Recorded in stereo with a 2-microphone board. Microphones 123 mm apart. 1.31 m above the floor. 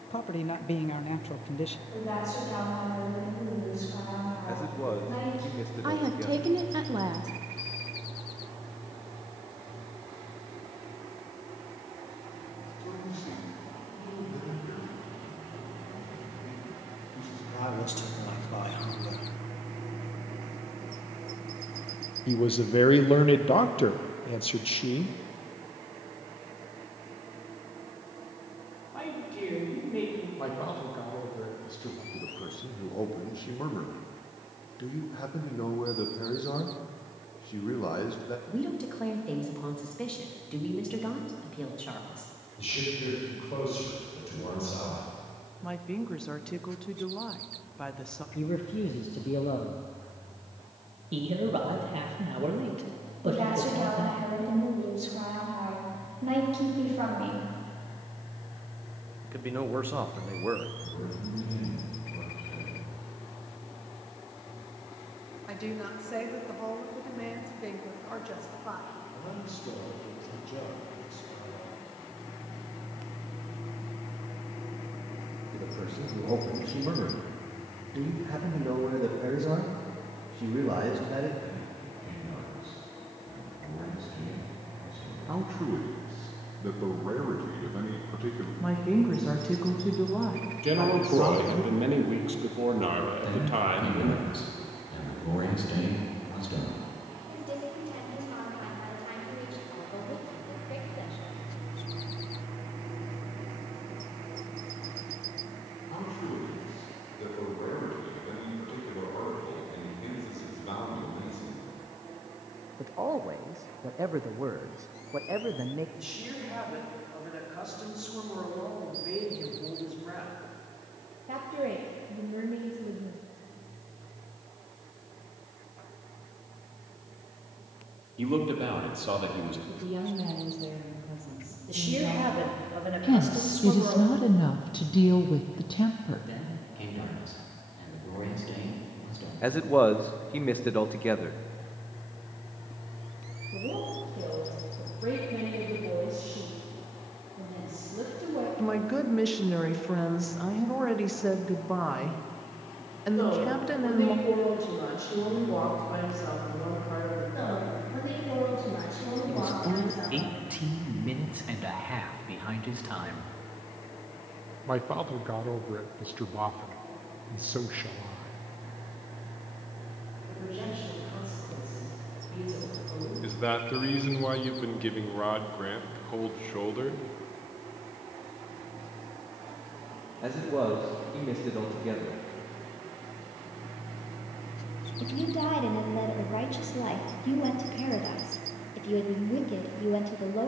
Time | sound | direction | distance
0.1 | a man speaking | 55° left (ahead or behind) | 0.5 m
1.9 | a woman speaking | 25° left (ahead or behind) | 7.5 m
4.5 | a man speaking | 20° left (ahead or behind) | 0.9 m
5.8 | a woman speaking | 35° right (ahead or behind) | 1.0 m
12.8 | a man speaking | 75° left (ahead or behind) | 3.5 m
17.5 | a man speaking | 70° left (ahead or behind) | 1.4 m
22.3 | a man speaking | 50° left (ahead or behind) | 0.6 m
28.9 | a woman speaking | 10° left (ahead or behind) | 4.5 m
30.4 | a man speaking | 35° left (ahead or behind) | 1.6 m
32.1 | a man speaking | 35° left (ahead or behind) | 1.3 m
38.5 | a woman speaking | 10° left (ahead or behind) | 1.7 m
42.6 | a man speaking | 60° left (ahead or behind) | 4 m
45.6 | a woman speaking | 5° left (ahead or behind) | 0.8 m
48.4 | a man speaking | 70° left (ahead or behind) | 0.7 m
51.1 | a man speaking | 60° right (ahead or behind) | 1.8 m
53.2 | a woman speaking | 65° right (ahead or behind) | 3.5 m
59.2 | a man speaking | 15° right (ahead or behind) | 0.7 m
60.8 | a man speaking | 50° left (ahead or behind) | 6.5 m
65.5 | a woman speaking | 5° right (ahead or behind) | 1.9 m
69.1 | a man speaking | 60° left (ahead or behind) | 3 m
75.5 | a man speaking | 35° right (ahead or behind) | 1.5 m
81.4 | a man speaking | 30° left (ahead or behind) | 6 m
85.3 | a man speaking | 20° right (ahead or behind) | 1.3 m
88.6 | a woman speaking | 5° left (ahead or behind) | 1.2 m
90.6 | a man speaking | 60° right (ahead or behind) | 1.5 m
93.2 | a man speaking | 45° left (ahead or behind) | 3.5 m
97.3 | a woman speaking | 45° right (ahead or behind) | 4 m
99.7 | a woman speaking | 55° left (ahead or behind) | 2.5 m
105.9 | a man speaking | 65° left (ahead or behind) | 4 m
112.8 | a man speaking | 25° right (ahead or behind) | 0.7 m
116.0 | a woman speaking | 5° right (ahead or behind) | 3.5 m
121.3 | a woman speaking | 75° right (ahead or behind) | 1.4 m
128.2 | a man speaking | 50° right (ahead or behind) | 1.8 m
129.7 | a woman speaking | 50° right (ahead or behind) | 1.8 m
131.7 | a woman speaking | 65° right (ahead or behind) | 2 m
133.0 | a woman speaking | 40° left (ahead or behind) | 0.6 m
136.3 | a man speaking | 75° left (ahead or behind) | 3 m
139.4 | a man speaking | 15° left (ahead or behind) | 0.7 m
143.5 | a woman speaking | 65° right (ahead or behind) | 2 m
148.6 | a woman speaking | centre (ahead or behind) | 1.1 m
153.2 | a woman speaking | 25° left (ahead or behind) | 4 m
157.3 | a woman speaking | 25° left (ahead or behind) | 7.5 m
159.3 | a man speaking | 10° right (ahead or behind) | 1.2 m
164.7 | a man speaking | 10° right (ahead or behind) | 0.5 m
170.3 | a man speaking | 10° right (ahead or behind) | 6.5 m
173.2 | a man speaking | 10° left (ahead or behind) | 1.0 m
180.2 | a man speaking | 5° right (ahead or behind) | 1.5 m
185.0 | a woman speaking | 70° left (ahead or behind) | 1.3 m